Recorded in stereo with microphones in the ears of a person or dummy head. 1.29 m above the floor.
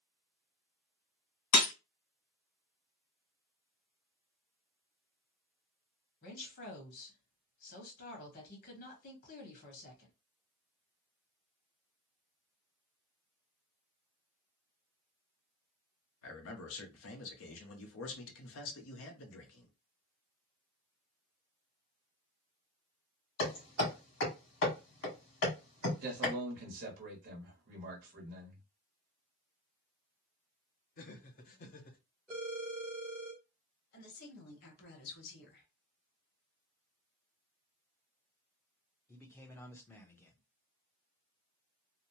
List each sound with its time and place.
1.5 s breaking glass: 40° left (ahead or behind), 0.6 m
6.2 s a woman speaking: 45° left (ahead or behind), 1.1 m
16.2 s a man speaking: 65° left (ahead or behind), 0.9 m
23.4 s hammering: 65° left (ahead or behind), 1.5 m
26.0 s a man speaking: 45° right (ahead or behind), 1.2 m
31.0 s laughter: 40° left (ahead or behind), 0.7 m
32.3 s a phone ringing: 25° right (ahead or behind), 1.4 m
33.9 s a woman speaking: 55° left (ahead or behind), 1.2 m
39.1 s a man speaking: 10° left (ahead or behind), 0.6 m